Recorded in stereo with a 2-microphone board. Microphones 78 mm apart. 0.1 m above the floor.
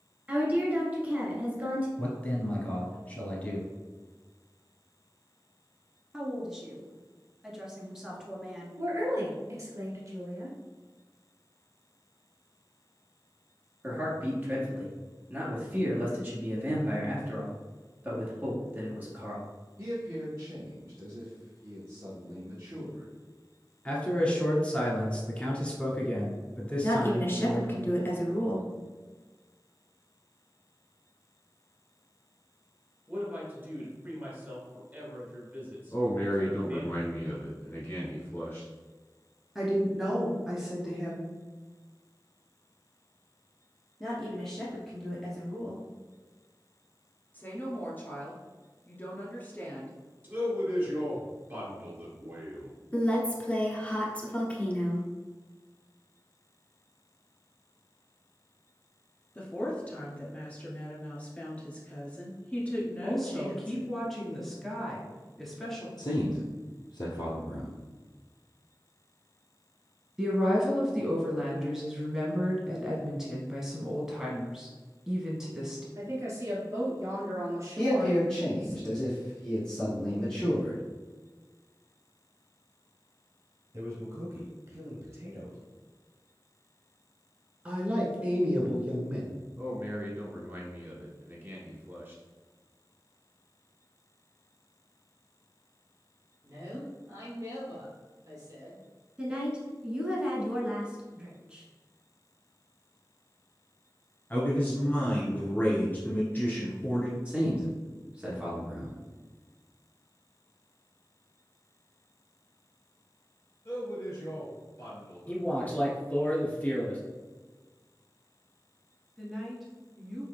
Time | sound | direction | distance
0.3 | a woman speaking | 20° right (ahead or behind) | 1.7 m
2.0 | a man speaking | 20° left (ahead or behind) | 1.2 m
6.1 | a woman speaking | 10° right (ahead or behind) | 1.2 m
8.8 | a woman speaking | 45° right (ahead or behind) | 1.4 m
13.8 | a man speaking | 25° right (ahead or behind) | 1.9 m
19.8 | a man speaking | 35° right (ahead or behind) | 1.3 m
23.9 | a man speaking | 15° left (ahead or behind) | 1.1 m
26.8 | a woman speaking | 30° left (ahead or behind) | 1.2 m
33.1 | a man speaking | 25° right (ahead or behind) | 1.5 m
35.9 | a man speaking | 25° left (ahead or behind) | 1.2 m
39.5 | a woman speaking | 5° right (ahead or behind) | 1.3 m
44.0 | a woman speaking | 5° left (ahead or behind) | 1.3 m
47.3 | a woman speaking | 25° left (ahead or behind) | 1.3 m
50.2 | a man speaking | 25° right (ahead or behind) | 1.7 m
52.9 | a woman speaking | 15° left (ahead or behind) | 1.1 m
59.4 | a woman speaking | 15° left (ahead or behind) | 1.3 m
63.0 | a woman speaking | centre (ahead or behind) | 1.1 m
66.0 | a man speaking | 55° left (ahead or behind) | 1.9 m
70.2 | a woman speaking | 5° right (ahead or behind) | 1.4 m
76.0 | a woman speaking | 40° right (ahead or behind) | 1.5 m
77.8 | a man speaking | 15° left (ahead or behind) | 1.4 m
83.7 | a man speaking | 45° right (ahead or behind) | 1.8 m
87.7 | a man speaking | 20° right (ahead or behind) | 1.3 m
89.6 | a man speaking | 30° right (ahead or behind) | 1.2 m
96.4 | a man speaking | 40° right (ahead or behind) | 1.8 m
99.2 | a woman speaking | 15° right (ahead or behind) | 1.3 m
104.3 | a man speaking | 25° left (ahead or behind) | 1.4 m
107.2 | a man speaking | 15° right (ahead or behind) | 1.7 m
113.7 | a man speaking | 40° left (ahead or behind) | 1.5 m
115.3 | a man speaking | 20° left (ahead or behind) | 1.3 m
119.2 | a woman speaking | centre (ahead or behind) | 1.1 m